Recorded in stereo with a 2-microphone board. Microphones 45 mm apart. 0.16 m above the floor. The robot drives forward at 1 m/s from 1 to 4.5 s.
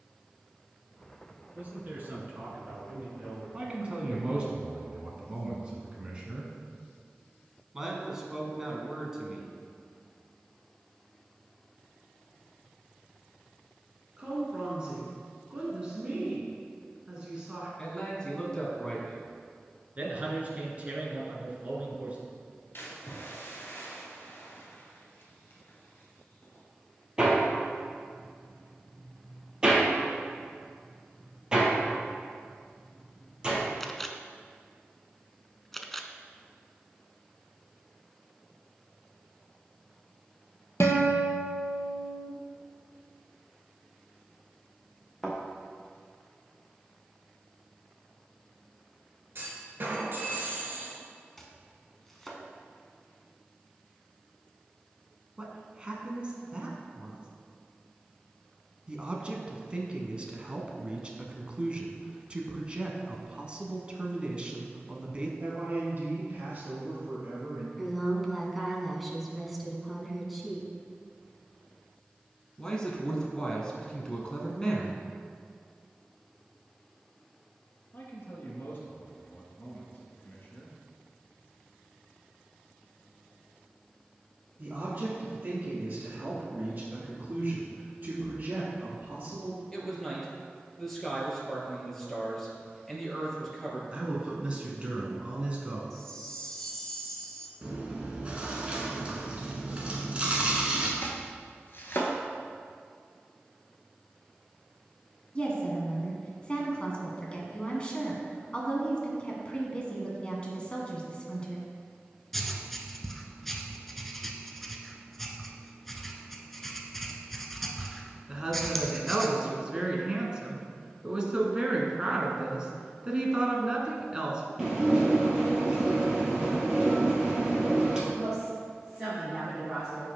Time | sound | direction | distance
1.6 | a man speaking | 45° right (ahead or behind) | 2 m
3.5 | a man speaking | 25° right (ahead or behind) | 1.5 m
7.7 | a man speaking | 10° right (ahead or behind) | 1.4 m
14.2 | a woman speaking | 20° right (ahead or behind) | 1.6 m
17.8 | a man speaking | 15° left (ahead or behind) | 1.4 m
20.0 | a man speaking | 30° right (ahead or behind) | 1.7 m
22.7 | a splash | 60° left (ahead or behind) | 2 m
27.2 | hammering | 20° right (ahead or behind) | 2 m
33.8 | a camera shutter | 5° left (ahead or behind) | 0.5 m
40.8 | a guitar | 80° left | 1.1 m
45.2 | a thud | 10° left (ahead or behind) | 2.5 m
49.4 | a clunk | 55° right (ahead or behind) | 3 m
51.4 | chopping | 5° left (ahead or behind) | 1.2 m
55.4 | a woman speaking | 25° right (ahead or behind) | 1.4 m
58.9 | a man speaking | 25° right (ahead or behind) | 1.0 m
65.4 | a man speaking | 45° right (ahead or behind) | 3 m
67.8 | a woman speaking | centre (ahead or behind) | 1.3 m
72.6 | a man speaking | 15° left (ahead or behind) | 1.2 m
77.9 | a man speaking | 45° left (ahead or behind) | 1.6 m
84.6 | a man speaking | 35° right (ahead or behind) | 3 m
89.7 | a man speaking | 5° left (ahead or behind) | 2.5 m
93.9 | a man speaking | 25° right (ahead or behind) | 1.4 m
95.9 | a chime | 10° left (ahead or behind) | 1.2 m
97.6 | chewing | 25° right (ahead or behind) | 1.4 m
101.0 | chopping | 55° left (ahead or behind) | 1.3 m
105.3 | a woman speaking | 25° left (ahead or behind) | 1.5 m
112.3 | writing | 5° left (ahead or behind) | 0.8 m
118.3 | a woman speaking | 20° right (ahead or behind) | 1.4 m
124.6 | dishes clattering | 20° right (ahead or behind) | 3 m
128.1 | a woman speaking | 10° right (ahead or behind) | 3 m